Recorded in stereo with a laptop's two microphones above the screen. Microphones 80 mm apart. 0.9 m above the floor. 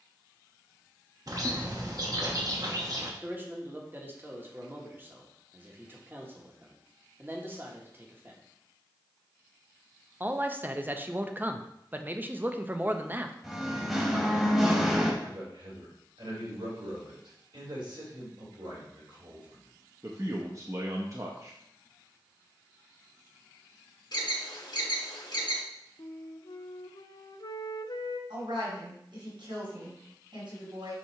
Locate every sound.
1.3 s a bird: 50° right (ahead or behind), 1.1 m
3.2 s a man speaking: 25° right (ahead or behind), 1.6 m
10.2 s a man speaking: 25° right (ahead or behind), 0.7 m
13.4 s singing: 5° right (ahead or behind), 1.0 m
15.2 s a man speaking: 75° right (ahead or behind), 3 m
20.0 s a man speaking: 40° right (ahead or behind), 0.6 m
24.1 s an alarm: 60° left (ahead or behind), 1.1 m
26.0 s a flute: 55° left (ahead or behind), 0.5 m
28.3 s a woman speaking: 85° right, 3.5 m